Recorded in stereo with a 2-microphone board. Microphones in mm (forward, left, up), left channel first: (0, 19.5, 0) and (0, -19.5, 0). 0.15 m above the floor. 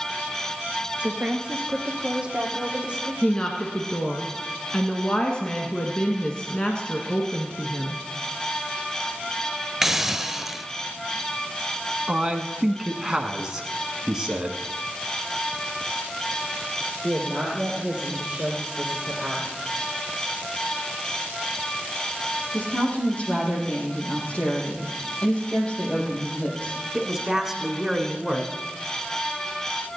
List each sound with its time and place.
1.0 s a woman speaking: 35° right (ahead or behind), 2.5 m
3.2 s a woman speaking: 25° left (ahead or behind), 1.7 m
9.8 s a hiss: 10° right (ahead or behind), 0.9 m
12.1 s a man speaking: 20° right (ahead or behind), 1.1 m
17.0 s a woman speaking: 40° right (ahead or behind), 3.5 m
22.5 s a woman speaking: 35° left (ahead or behind), 5 m
26.9 s a man speaking: 10° right (ahead or behind), 1.6 m